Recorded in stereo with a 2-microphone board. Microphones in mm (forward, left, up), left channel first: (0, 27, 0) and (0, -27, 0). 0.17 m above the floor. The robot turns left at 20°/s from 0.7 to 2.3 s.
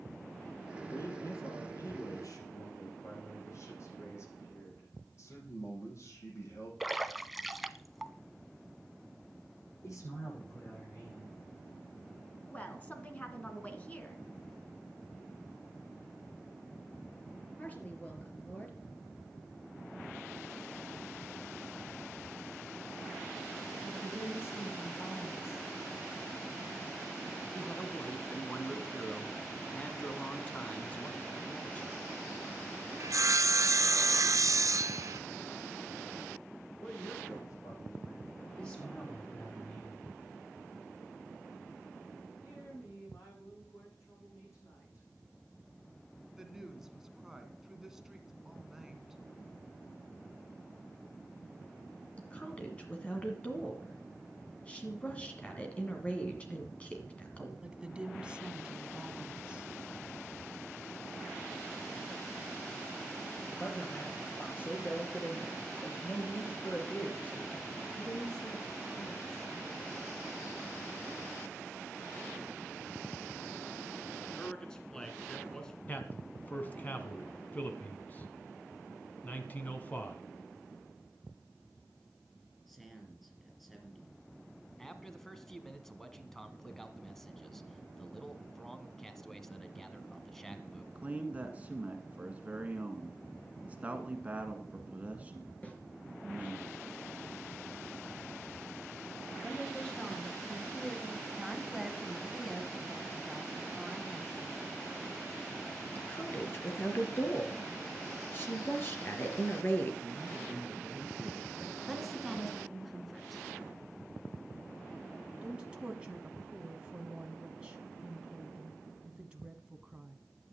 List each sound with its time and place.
0.9 s a man speaking: 65° left (ahead or behind), 5 m; by 2.9 s 75° left (ahead or behind), 5 m
3.0 s a man speaking: 55° left (ahead or behind), 8.5 m
5.2 s a man speaking: 55° left (ahead or behind), 6.5 m
6.8 s a splash: centre (ahead or behind), 0.7 m
9.8 s a man speaking: 65° left (ahead or behind), 9.5 m
12.5 s a woman speaking: 25° left (ahead or behind), 2.5 m
17.6 s a woman speaking: 30° left (ahead or behind), 3 m
23.8 s a woman speaking: 40° left (ahead or behind), 6.5 m
27.5 s a man speaking: 20° left (ahead or behind), 1.5 m
33.0 s sawing: 75° right (ahead or behind), 0.5 m
36.8 s a man speaking: 70° left (ahead or behind), 7 m
38.6 s a man speaking: 20° left (ahead or behind), 6 m
42.4 s a woman speaking: 60° left (ahead or behind), 9.5 m
46.4 s a woman speaking: 10° right (ahead or behind), 1.7 m
52.2 s a woman speaking: 20° left (ahead or behind), 1.8 m
57.6 s a woman speaking: 20° right (ahead or behind), 1.0 m
63.4 s a man speaking: 35° left (ahead or behind), 4.5 m
67.8 s a woman speaking: 70° left (ahead or behind), 6 m
74.4 s a man speaking: 10° left (ahead or behind), 1.8 m
75.9 s a man speaking: 30° left (ahead or behind), 1.7 m
82.7 s a man speaking: centre (ahead or behind), 4.5 m
84.8 s a man speaking: 5° left (ahead or behind), 1.3 m
91.0 s a man speaking: 25° right (ahead or behind), 1.5 m
95.6 s a snare drum: 25° left (ahead or behind), 3 m
99.4 s a woman speaking: 15° left (ahead or behind), 2.5 m
101.4 s a woman speaking: centre (ahead or behind), 1.8 m
106.0 s a woman speaking: 40° left (ahead or behind), 2.5 m
110.0 s a man speaking: 15° right (ahead or behind), 1.7 m
111.9 s a woman speaking: centre (ahead or behind), 2.5 m
115.4 s a woman speaking: 20° right (ahead or behind), 1.0 m